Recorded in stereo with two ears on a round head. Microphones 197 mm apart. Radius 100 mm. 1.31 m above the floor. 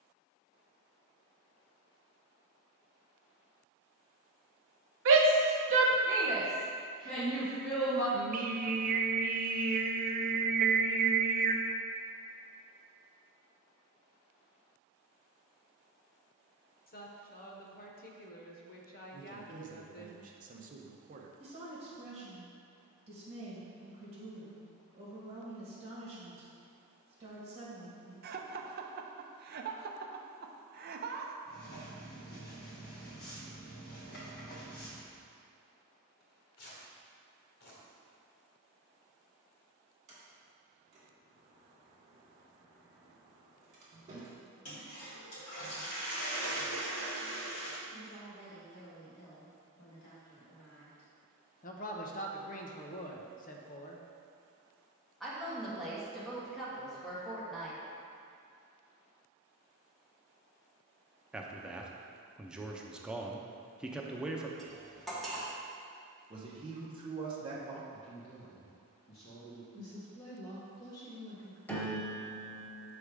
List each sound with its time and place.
5.0 s a shout: 65° right (ahead or behind), 0.9 m; by 8.0 s 10° left (ahead or behind), 3 m
8.1 s singing: 40° right (ahead or behind), 0.5 m
16.9 s a woman speaking: 45° left (ahead or behind), 0.9 m
19.1 s a man speaking: 35° right (ahead or behind), 0.7 m
21.4 s a woman speaking: 30° right (ahead or behind), 1.9 m
28.2 s laughter: 45° right (ahead or behind), 0.6 m
31.4 s writing: 45° left (ahead or behind), 1.5 m
36.2 s tearing paper: 70° left (ahead or behind), 1.8 m
40.1 s a sliding door: 30° right (ahead or behind), 2 m
44.6 s a toilet flushing: 70° left (ahead or behind), 1.8 m
47.9 s a woman speaking: 85° left, 1.7 m
51.6 s a man speaking: 35° left (ahead or behind), 0.7 m
55.2 s a woman speaking: centre (ahead or behind), 1.4 m
61.3 s a man speaking: 5° right (ahead or behind), 0.6 m
64.6 s cutlery clinking: centre (ahead or behind), 1.1 m
66.3 s a man speaking: 20° right (ahead or behind), 1.1 m
67.9 s a man speaking: 30° left (ahead or behind), 2 m
69.7 s a woman speaking: 20° left (ahead or behind), 1.3 m
71.7 s a piano: 10° left (ahead or behind), 1.0 m